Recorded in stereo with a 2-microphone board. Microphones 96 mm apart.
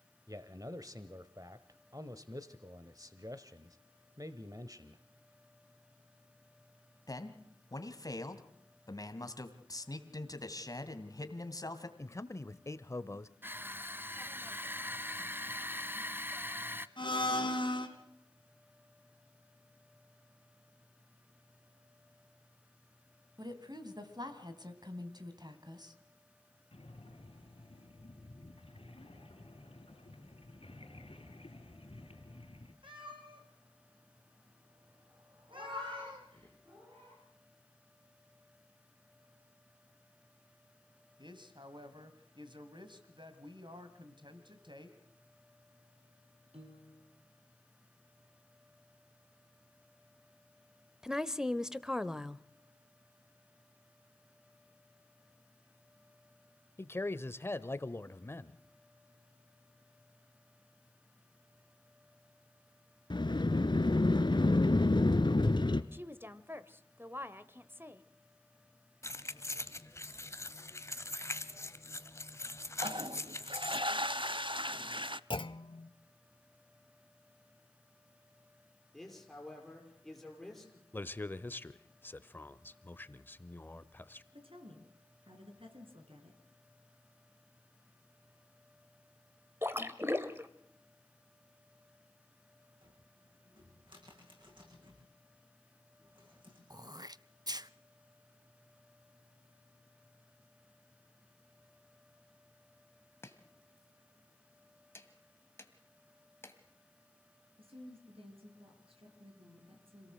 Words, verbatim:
Yet another singular fact, almost mystical in its suggestions, may be mentioned. Then, when he failed, the man must have sneaked into the shed and hidden himself in, in company with eight hobos. But it proves the Flatheads are coming to attack us. This, however, is a risk that we are content to take. Can I see Mister Carlyle? He carries his head like a lord of men. She was down first, though why I can't say. This, however, is a risk. Let us hear the history, said Franz, motioning Signor Pastor. But tell me, how do the peasants look at it? As soon as the dancing clock struck midnight that same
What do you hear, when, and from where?
0.3 s a man speaking: 40° right (ahead or behind), 1.1 m
7.1 s a man speaking: 40° left (ahead or behind), 2.5 m
12.0 s a man speaking: 30° left (ahead or behind), 1.0 m
13.4 s crushing: 20° right (ahead or behind), 0.8 m
17.0 s a blender: 55° left (ahead or behind), 3 m
23.4 s a woman speaking: 45° right (ahead or behind), 2.5 m
26.7 s breathing: 75° left (ahead or behind), 5 m
32.8 s a cat meowing: 60° right (ahead or behind), 5 m
35.5 s a cat meowing: 60° right (ahead or behind), 9.5 m
41.2 s a man speaking: 55° right (ahead or behind), 2 m
46.5 s a piano: 85° right, 5.5 m
51.0 s a woman speaking: 5° right (ahead or behind), 0.8 m
56.8 s a man speaking: 25° left (ahead or behind), 1.0 m
63.1 s a sliding door: 55° left (ahead or behind), 1.1 m
65.9 s a woman speaking: 25° right (ahead or behind), 1.2 m
69.0 s keys jangling: 30° left (ahead or behind), 1.2 m
72.8 s a toilet flushing: 60° right (ahead or behind), 0.5 m
75.3 s a clunk: 60° left (ahead or behind), 0.7 m
78.9 s a man speaking: centre (ahead or behind), 7 m
80.9 s a man speaking: 20° left (ahead or behind), 0.9 m
84.3 s a woman speaking: 75° right (ahead or behind), 4.5 m
89.6 s a splash: 25° right (ahead or behind), 1.4 m
92.8 s a cupboard door: 60° right (ahead or behind), 10 m
96.7 s throat clearing: 45° right (ahead or behind), 0.5 m
103.2 s chopping: 25° left (ahead or behind), 2 m
107.6 s a woman speaking: 80° right, 6.5 m